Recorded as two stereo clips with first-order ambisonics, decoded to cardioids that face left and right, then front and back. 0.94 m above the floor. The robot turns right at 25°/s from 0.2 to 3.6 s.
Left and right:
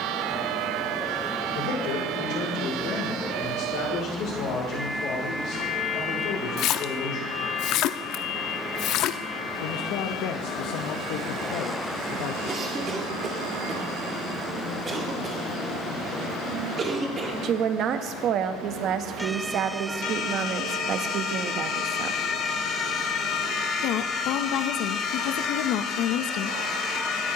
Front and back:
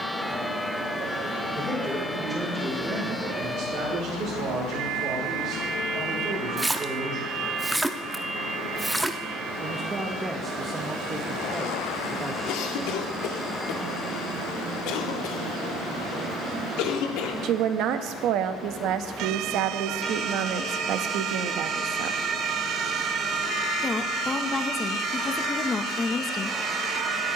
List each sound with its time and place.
1.5 s a man speaking: 80° left, 3 m; by 7.5 s 130° left, 3 m
6.6 s a splash: 100° left, 0.5 m
9.6 s a man speaking: 105° left, 0.9 m
12.5 s a cough: 25° right, 2 m
17.4 s a woman speaking: 140° right, 0.8 m
23.8 s a woman speaking: 75° left, 0.7 m